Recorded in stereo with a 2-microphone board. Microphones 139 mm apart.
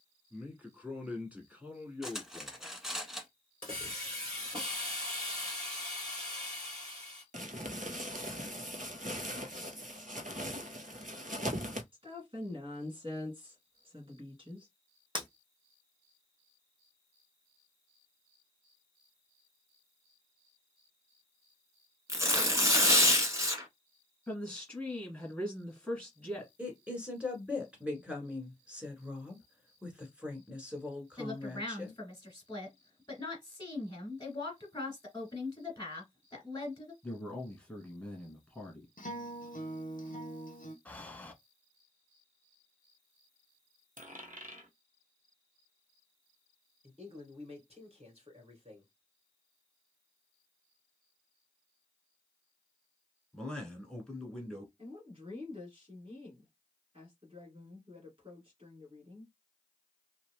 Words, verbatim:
Make a Cronin to Conal Yolka. Stuff and nonsense, said the Beeches. From the stream had risen the first jet. It isn't a bit becoming, said Rob, with the frankness of old comradeship. They looked around for Mister Split, but not seeing him, they walked across the opening to the path that led to the... There were only thirty men in the party. In England, we make tin cans for everything. Milan opened the window. And what dream does she mean? Asked the dragoon who had approached during the reading.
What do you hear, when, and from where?
0.3 s a man speaking: 10° right (ahead or behind), 1.3 m
2.0 s cutlery clinking: 5° right (ahead or behind), 0.8 m
3.6 s a hiss: 40° right (ahead or behind), 2 m
7.3 s crumpling: 75° right (ahead or behind), 0.5 m
11.9 s a woman speaking: 40° right (ahead or behind), 2.0 m
15.2 s breaking glass: 35° right (ahead or behind), 1.6 m
22.1 s tearing paper: 25° right (ahead or behind), 0.8 m
24.3 s a woman speaking: 10° left (ahead or behind), 1.3 m
26.6 s a woman speaking: 10° right (ahead or behind), 1.3 m
31.2 s a woman speaking: 25° left (ahead or behind), 1.3 m
37.0 s a man speaking: 10° left (ahead or behind), 1.2 m
39.0 s a guitar: 85° left, 0.9 m
40.9 s breathing: 15° left (ahead or behind), 0.5 m
44.0 s a dropped coin: 80° right, 1.0 m
46.8 s a man speaking: 45° right (ahead or behind), 2 m
53.3 s a man speaking: 5° left (ahead or behind), 1.5 m
54.8 s a woman speaking: 40° right (ahead or behind), 1.5 m